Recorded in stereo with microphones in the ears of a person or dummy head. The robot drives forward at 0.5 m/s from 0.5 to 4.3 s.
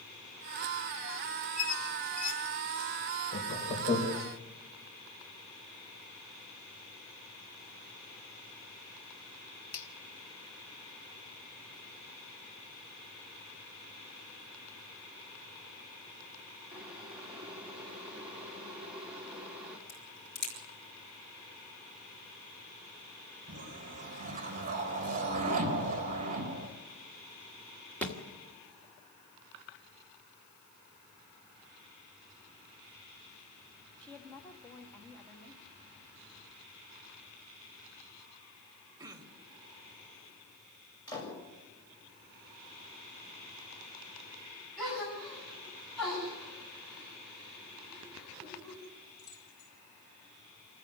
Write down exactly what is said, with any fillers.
She had never borne any other name.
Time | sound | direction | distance
1.6 | a squeak | 45° left (ahead or behind) | 3.5 m
3.3 | laughter | 45° left (ahead or behind) | 3 m
9.7 | a finger snap | 50° left (ahead or behind) | 1.3 m
16.7 | boiling | 10° right (ahead or behind) | 1.9 m
19.9 | a crack | 55° left (ahead or behind) | 6.5 m
23.5 | a whoosh | 45° right (ahead or behind) | 3 m
28.0 | a thud | 5° left (ahead or behind) | 1.4 m
34.0 | a woman speaking | 5° left (ahead or behind) | 2.5 m
39.0 | throat clearing | 20° right (ahead or behind) | 1.2 m
41.1 | a door slam | 20° left (ahead or behind) | 8.5 m
44.8 | a gasp | 5° right (ahead or behind) | 10 m
49.2 | keys jangling | 55° left (ahead or behind) | 8 m